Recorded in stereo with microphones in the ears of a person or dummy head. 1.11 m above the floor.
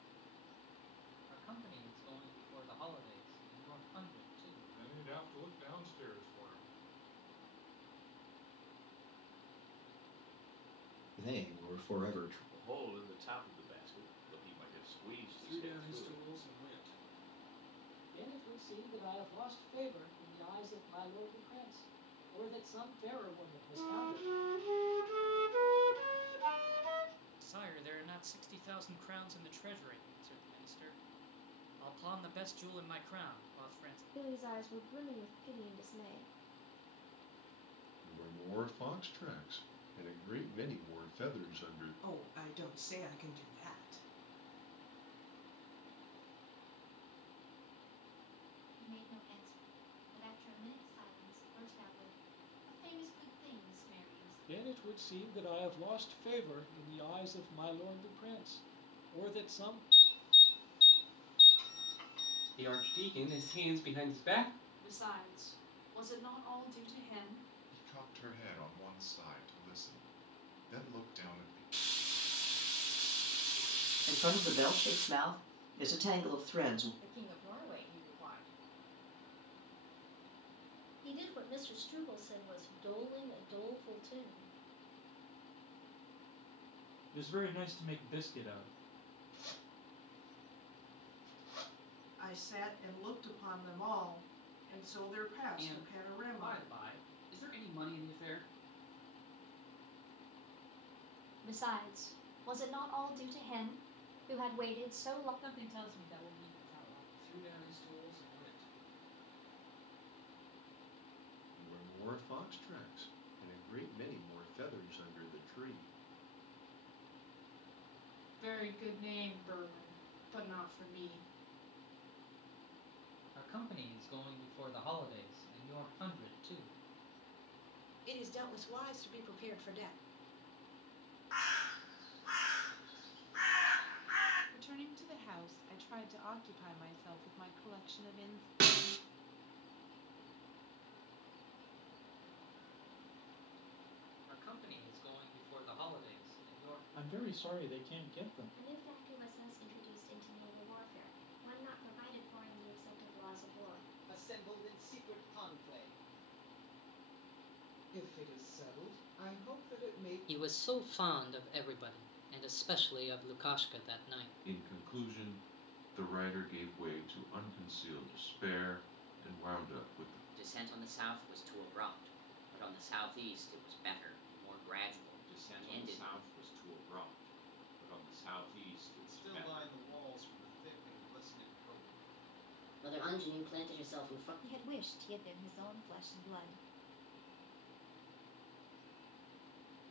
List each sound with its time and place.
1.3 s a man speaking: 10° left (ahead or behind), 0.9 m
4.7 s a man speaking: 70° left (ahead or behind), 2 m
11.2 s a man speaking: 40° left (ahead or behind), 0.8 m
12.5 s a man speaking: 20° right (ahead or behind), 0.8 m
15.3 s a man speaking: 55° left (ahead or behind), 2.5 m
18.1 s a man speaking: 70° left (ahead or behind), 2.5 m
23.8 s a flute: 25° right (ahead or behind), 0.6 m
27.4 s a man speaking: 50° right (ahead or behind), 0.6 m
34.1 s a woman speaking: 30° left (ahead or behind), 0.5 m
38.0 s a man speaking: 35° left (ahead or behind), 1.1 m
42.0 s a woman speaking: 50° left (ahead or behind), 2.5 m
48.8 s a woman speaking: 80° left, 3 m
54.5 s a man speaking: 40° left (ahead or behind), 0.6 m
59.9 s an alarm: 65° left (ahead or behind), 2.5 m
62.6 s a man speaking: 75° left (ahead or behind), 3 m
64.8 s a woman speaking: 75° left (ahead or behind), 3 m
67.7 s a man speaking: 50° left (ahead or behind), 1.5 m
71.7 s frying: 45° left (ahead or behind), 1.0 m
74.1 s a man speaking: 20° right (ahead or behind), 1.0 m
77.0 s a woman speaking: 20° right (ahead or behind), 0.9 m
81.0 s a woman speaking: 80° left, 1.9 m
87.1 s a man speaking: 60° left (ahead or behind), 0.8 m
89.3 s a zipper: 65° left (ahead or behind), 2.5 m
92.2 s a woman speaking: 55° left (ahead or behind), 3.5 m
95.6 s a man speaking: 25° left (ahead or behind), 0.7 m
101.4 s a woman speaking: 10° right (ahead or behind), 0.9 m
105.4 s a woman speaking: 20° left (ahead or behind), 1.0 m
107.1 s a man speaking: 60° left (ahead or behind), 2.5 m
111.6 s a man speaking: 75° left (ahead or behind), 1.1 m
118.4 s a woman speaking: 65° left (ahead or behind), 2.5 m
123.3 s a man speaking: 20° left (ahead or behind), 0.9 m
128.1 s a woman speaking: 40° left (ahead or behind), 0.9 m
131.3 s a bird: 65° left (ahead or behind), 0.7 m
134.5 s a woman speaking: centre (ahead or behind), 0.7 m
138.6 s a snare drum: 40° right (ahead or behind), 0.6 m
144.3 s a man speaking: 60° left (ahead or behind), 1.6 m
146.9 s a man speaking: 30° left (ahead or behind), 0.8 m
148.6 s a woman speaking: 50° left (ahead or behind), 2.5 m
154.1 s a man speaking: 40° left (ahead or behind), 1.8 m
157.9 s a woman speaking: 45° left (ahead or behind), 1.2 m
160.3 s a man speaking: 35° left (ahead or behind), 0.7 m
164.4 s a man speaking: 65° left (ahead or behind), 1.6 m
170.3 s a man speaking: 55° right (ahead or behind), 0.6 m
175.2 s a man speaking: 5° left (ahead or behind), 1.0 m
179.0 s a man speaking: 65° left (ahead or behind), 3 m
182.8 s a woman speaking: 65° left (ahead or behind), 2 m
184.4 s a woman speaking: 40° left (ahead or behind), 0.6 m